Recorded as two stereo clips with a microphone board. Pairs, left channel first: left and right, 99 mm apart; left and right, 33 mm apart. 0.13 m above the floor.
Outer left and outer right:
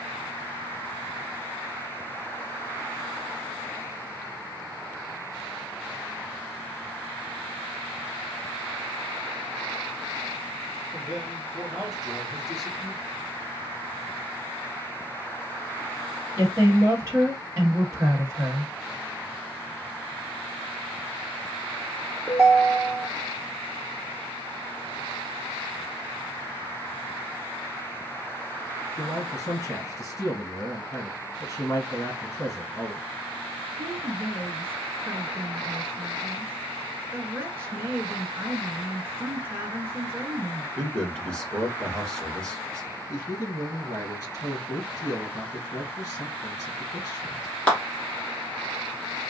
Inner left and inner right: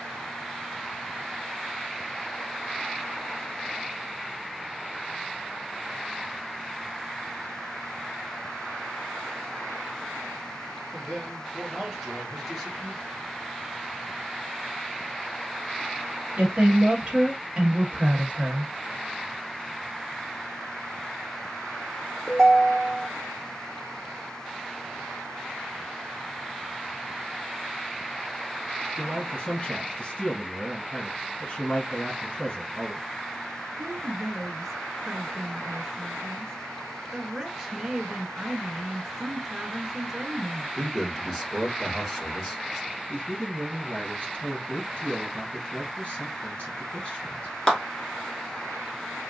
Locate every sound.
10.9 s a man speaking: centre (ahead or behind), 1.9 m
16.4 s a woman speaking: 25° right (ahead or behind), 1.6 m
22.3 s a ringtone: 5° left (ahead or behind), 1.5 m
29.0 s a man speaking: 35° left (ahead or behind), 1.2 m
33.8 s a woman speaking: 25° right (ahead or behind), 1.8 m
40.8 s a man speaking: 10° left (ahead or behind), 1.4 m
43.1 s a man speaking: 40° left (ahead or behind), 2 m
47.7 s a clap: 10° left (ahead or behind), 1.6 m